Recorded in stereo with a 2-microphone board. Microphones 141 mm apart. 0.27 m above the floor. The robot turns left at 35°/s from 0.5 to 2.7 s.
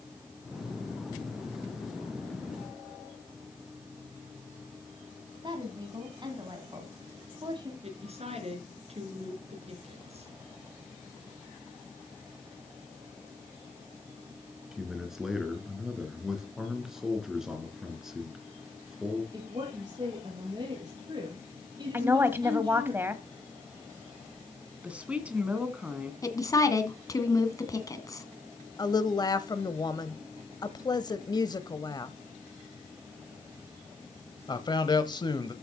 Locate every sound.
5.4 s a woman speaking: 35° right (ahead or behind), 1.9 m
7.8 s a woman speaking: 45° right (ahead or behind), 4 m
14.7 s a man speaking: 5° right (ahead or behind), 3.5 m
19.3 s a woman speaking: 30° right (ahead or behind), 6 m
21.9 s a woman speaking: 15° right (ahead or behind), 1.4 m
24.8 s a woman speaking: 10° right (ahead or behind), 2 m
26.2 s a woman speaking: 25° left (ahead or behind), 2 m
28.8 s a woman speaking: 30° left (ahead or behind), 1.0 m
34.5 s a man speaking: 30° left (ahead or behind), 1.1 m